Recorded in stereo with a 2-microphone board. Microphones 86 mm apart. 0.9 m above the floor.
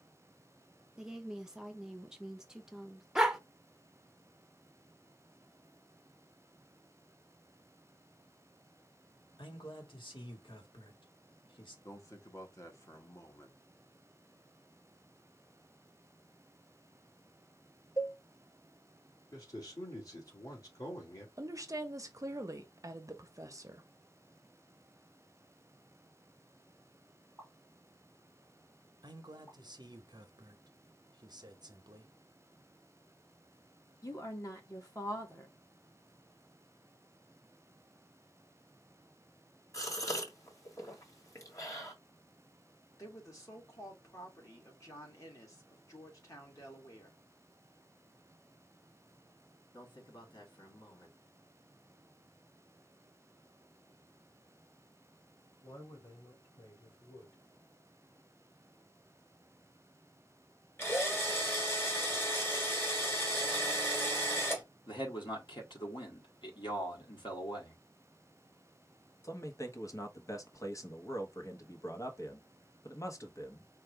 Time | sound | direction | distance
1.0 | a woman speaking | 5° right (ahead or behind) | 0.7 m
3.1 | a dog barking | 5° right (ahead or behind) | 0.6 m
9.4 | a man speaking | 80° left | 1.4 m
11.8 | a man speaking | 40° left (ahead or behind) | 1.2 m
18.0 | a cowbell | 40° left (ahead or behind) | 0.5 m
19.3 | a man speaking | 45° left (ahead or behind) | 2 m
21.4 | a woman speaking | 40° right (ahead or behind) | 0.8 m
27.4 | a pop | 20° left (ahead or behind) | 1.2 m
29.0 | a man speaking | 60° right (ahead or behind) | 0.8 m
34.0 | a woman speaking | 40° left (ahead or behind) | 1.4 m
39.7 | a gasp | 40° left (ahead or behind) | 1.4 m
43.0 | a woman speaking | 40° left (ahead or behind) | 1.7 m
49.7 | a man speaking | 65° left (ahead or behind) | 2 m
55.6 | a man speaking | 60° left (ahead or behind) | 2.5 m
60.8 | a drill | 30° left (ahead or behind) | 1.7 m
64.9 | a man speaking | 70° left (ahead or behind) | 1.6 m
69.2 | a man speaking | 40° left (ahead or behind) | 0.9 m